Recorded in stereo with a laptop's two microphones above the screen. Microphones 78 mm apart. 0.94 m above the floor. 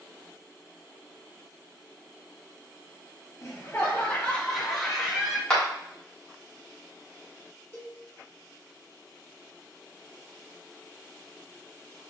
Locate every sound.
3.4 s laughter: 30° left (ahead or behind), 1.5 m; by 5.4 s 10° right (ahead or behind), 1.7 m
5.5 s a clap: 10° left (ahead or behind), 1.3 m
7.7 s a cowbell: 25° left (ahead or behind), 1.0 m